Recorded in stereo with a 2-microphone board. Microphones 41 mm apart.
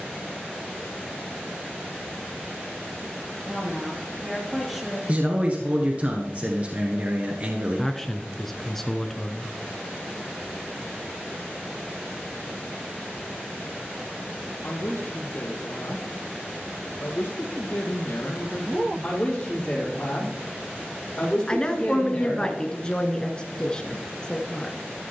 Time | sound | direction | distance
3.5 | a woman speaking | 25° right (ahead or behind) | 3 m
5.1 | a man speaking | 35° right (ahead or behind) | 1.5 m
7.8 | a man speaking | 5° left (ahead or behind) | 1.1 m
14.6 | a man speaking | 65° left (ahead or behind) | 3 m
19.0 | a man speaking | 15° left (ahead or behind) | 5.5 m
21.5 | a woman speaking | 20° left (ahead or behind) | 1.2 m